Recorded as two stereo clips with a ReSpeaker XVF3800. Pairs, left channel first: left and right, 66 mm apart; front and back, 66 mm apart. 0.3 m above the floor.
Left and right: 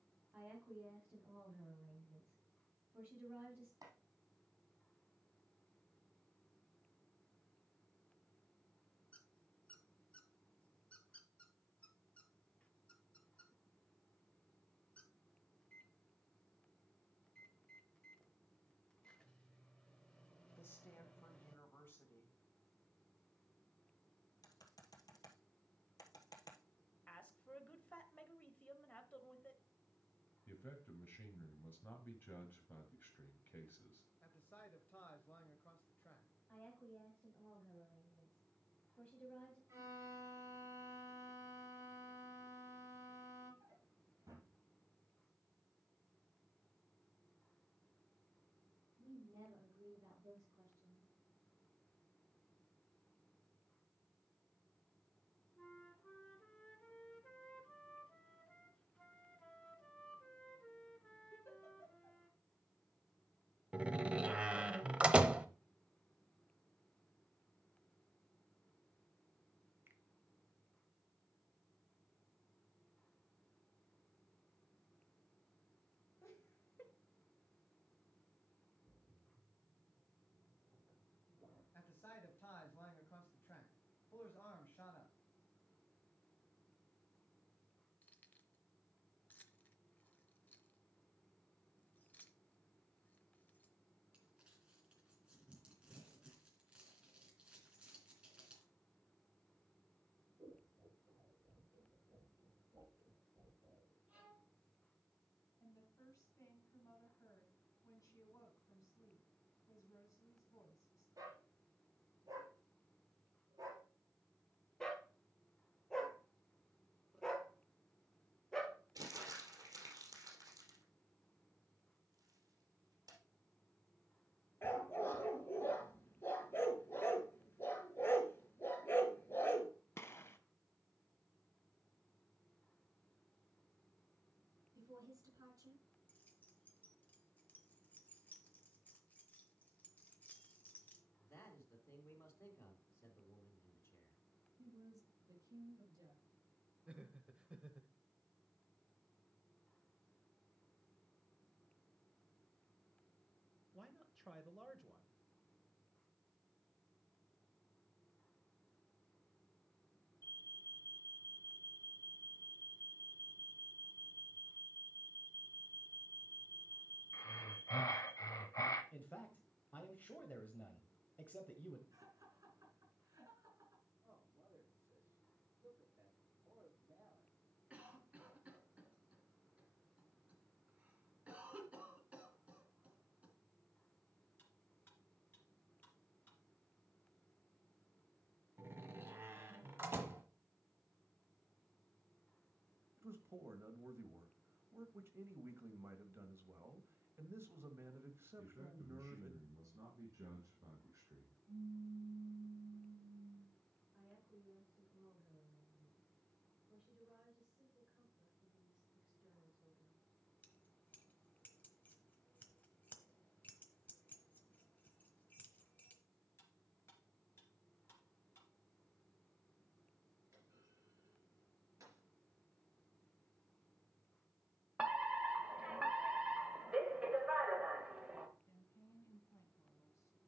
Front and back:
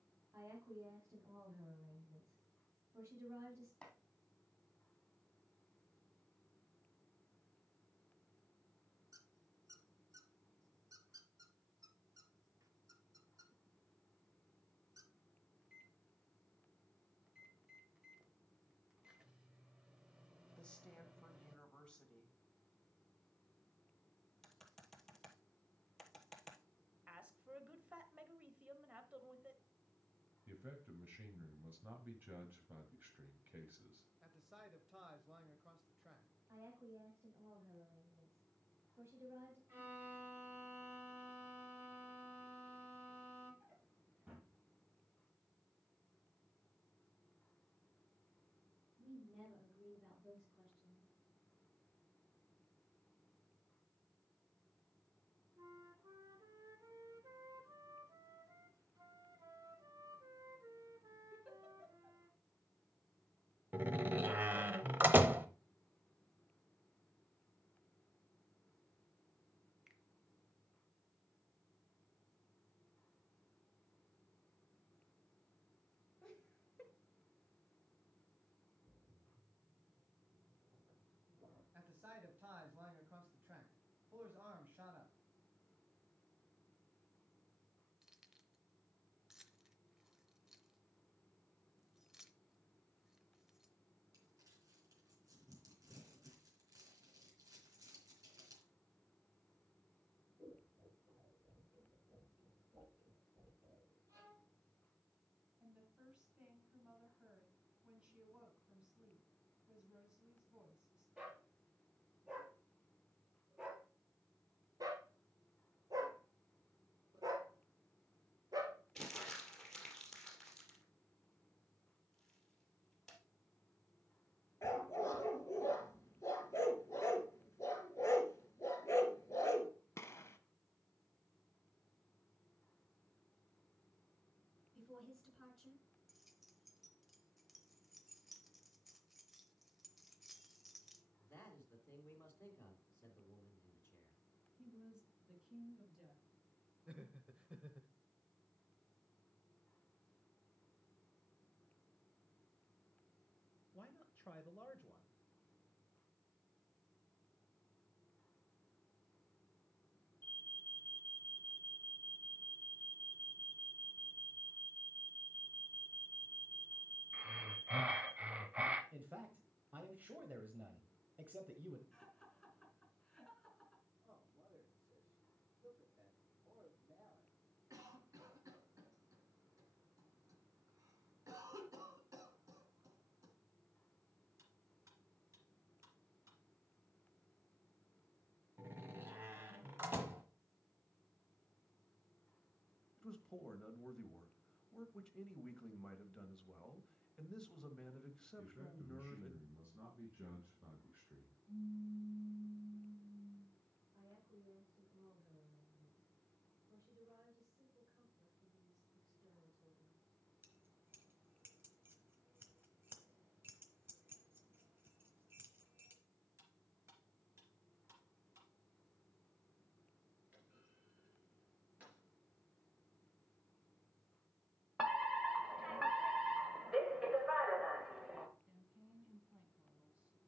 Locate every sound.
0.3 s a woman speaking: 145° right, 3 m
3.8 s chopping: 80° right, 3 m
9.1 s a squeak: 155° left, 0.8 m
15.6 s a microwave: 130° left, 1.1 m
20.6 s a woman speaking: 65° left, 1.9 m
24.4 s typing on a keyboard: 85° left, 1.3 m
27.1 s a woman speaking: 135° left, 1.4 m
30.5 s a man speaking: 135° left, 1.4 m
34.2 s a man speaking: 105° left, 1.0 m
36.5 s a woman speaking: 150° left, 2 m
39.7 s a violin: 125° right, 6.5 m
43.6 s a drawer: 115° right, 4.5 m
49.0 s a woman speaking: 105° right, 5 m
55.6 s a flute: 165° left, 1.0 m
61.3 s a giggle: 115° left, 2.5 m
63.7 s a door slam: 150° right, 0.7 m
69.9 s a finger snap: 105° right, 1.1 m
76.2 s laughter: 65° left, 1.9 m
78.8 s a splash: 155° right, 3 m
81.7 s a man speaking: 130° left, 1.9 m
88.0 s keys jangling: 105° left, 0.8 m
94.1 s crumpling: 160° right, 3 m
100.4 s scissors: 125° right, 7 m
104.1 s a violin: 155° right, 4.5 m
105.6 s a woman speaking: 110° left, 2.5 m
111.2 s a dog barking: 105° right, 3.5 m
114.8 s a dog barking: 170° left, 1.6 m
119.0 s crumpling: 85° right, 2.5 m
124.6 s a dog barking: 35° left, 1.9 m
130.0 s a gunshot: 40° left, 0.6 m
134.8 s a woman speaking: 95° right, 4.5 m
136.1 s keys jangling: 95° left, 1.0 m
141.2 s a man speaking: 55° left, 2 m
144.6 s a woman speaking: 105° right, 3 m
146.9 s laughter: 135° right, 0.9 m
153.7 s a man speaking: 5° left, 0.9 m
160.2 s an alarm: 50° left, 0.9 m
167.1 s breathing: 110° left, 0.9 m
168.9 s a man speaking: 135° left, 1.2 m
171.9 s laughter: 80° right, 3.5 m
174.0 s a man speaking: 135° right, 6 m
177.7 s a cough: 155° right, 3 m
184.4 s cutlery clinking: 145° left, 2.5 m
188.6 s a door slam: 135° right, 1.4 m
193.0 s a man speaking: 75° right, 1.4 m
198.4 s a man speaking: 115° right, 3 m
201.5 s a pop: 90° right, 6 m
203.9 s a woman speaking: 165° right, 4.5 m
210.4 s keys jangling: 140° left, 1.1 m
216.4 s cutlery clinking: 140° left, 2.5 m
220.3 s a clunk: 120° right, 4.5 m
224.8 s a fire alarm: 120° right, 1.8 m
228.5 s a woman speaking: 120° left, 2 m